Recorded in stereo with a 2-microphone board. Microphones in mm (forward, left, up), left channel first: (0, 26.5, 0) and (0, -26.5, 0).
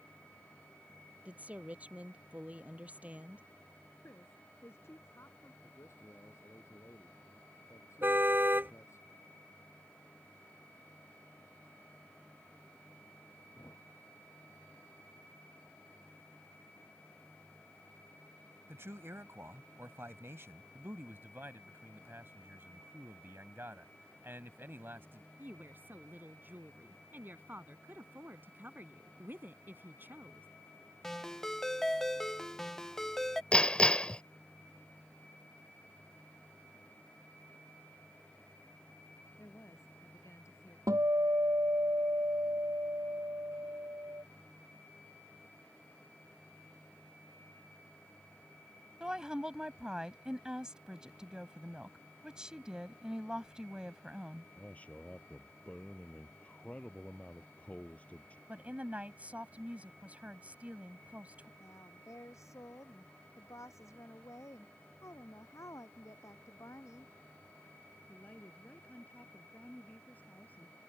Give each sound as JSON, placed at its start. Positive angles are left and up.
{"t": 1.2, "sound": "a woman speaking", "side_deg": -25}
{"t": 4.0, "sound": "a woman speaking", "side_deg": 55}
{"t": 5.6, "sound": "a man speaking", "side_deg": 60}
{"t": 8.0, "sound": "a car horn", "side_deg": -40}
{"t": 13.6, "sound": "a thud", "side_deg": 75}
{"t": 18.7, "sound": "a man speaking", "side_deg": -50}
{"t": 20.8, "sound": "a man speaking", "side_deg": -45}
{"t": 25.4, "sound": "a woman speaking", "side_deg": -40}
{"t": 31.0, "sound": "a ringtone", "side_deg": 5}
{"t": 33.5, "sound": "hammering", "side_deg": 20}
{"t": 39.4, "sound": "a woman speaking", "side_deg": 60}
{"t": 40.9, "sound": "a guitar", "side_deg": -85}
{"t": 49.0, "sound": "a woman speaking", "side_deg": -15}
{"t": 54.6, "sound": "a man speaking", "side_deg": 25}
{"t": 58.5, "sound": "a woman speaking", "side_deg": -25}
{"t": 61.6, "sound": "a woman speaking", "side_deg": 65}
{"t": 68.1, "sound": "a woman speaking", "side_deg": 30}